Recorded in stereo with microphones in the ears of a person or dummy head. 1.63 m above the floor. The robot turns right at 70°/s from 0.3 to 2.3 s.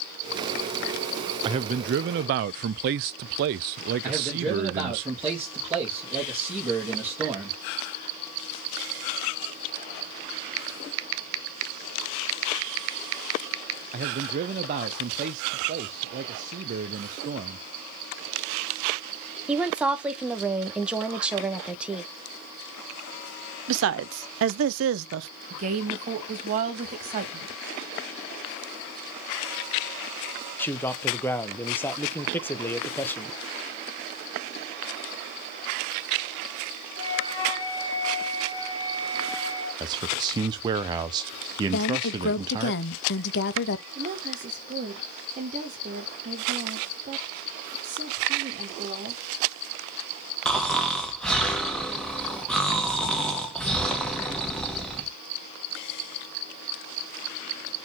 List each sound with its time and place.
1.4 s a man speaking: 150° right, 0.5 m; by 5.0 s 90° right, 0.5 m
4.0 s a man speaking: 15° right (ahead or behind), 2.5 m
10.6 s typing on a keyboard: 75° right (ahead or behind), 0.7 m
13.9 s a man speaking: 45° right (ahead or behind), 0.7 m
19.5 s a woman speaking: 5° right (ahead or behind), 1.2 m
23.7 s a woman speaking: 70° right (ahead or behind), 0.8 m
25.5 s a woman speaking: 45° right (ahead or behind), 1.7 m
30.6 s a man speaking: 10° left (ahead or behind), 1.0 m
37.0 s a flute: 15° left (ahead or behind), 4 m
39.8 s a man speaking: 25° right (ahead or behind), 0.8 m
41.7 s a woman speaking: 60° left (ahead or behind), 0.8 m
44.0 s a woman speaking: 40° right (ahead or behind), 2.5 m
50.5 s snoring: 5° left (ahead or behind), 1.4 m